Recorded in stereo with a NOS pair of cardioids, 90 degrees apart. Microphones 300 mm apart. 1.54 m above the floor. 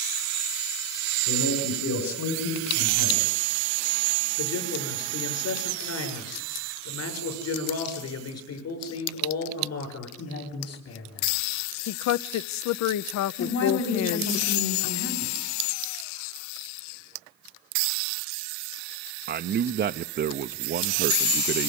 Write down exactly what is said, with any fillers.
They make you feel sleepy and heavy. The gentleness, the incessant kindness, the matchless generosity of these people seemed all a mockery. And I will spare them. He clutched its slippery top with both hands. Why were these gentlemen unhappy? I knew that if there was one person who could aid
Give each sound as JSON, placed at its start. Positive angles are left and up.
{"t": 1.3, "sound": "a man speaking", "azimuth_deg": 60, "distance_m": 6.5}
{"t": 4.4, "sound": "a man speaking", "azimuth_deg": 60, "distance_m": 7.0}
{"t": 10.2, "sound": "a man speaking", "azimuth_deg": 55, "distance_m": 3.5}
{"t": 11.9, "sound": "a woman speaking", "azimuth_deg": 65, "distance_m": 0.6}
{"t": 13.4, "sound": "a woman speaking", "azimuth_deg": 55, "distance_m": 4.5}
{"t": 19.3, "sound": "a man speaking", "azimuth_deg": -40, "distance_m": 0.5}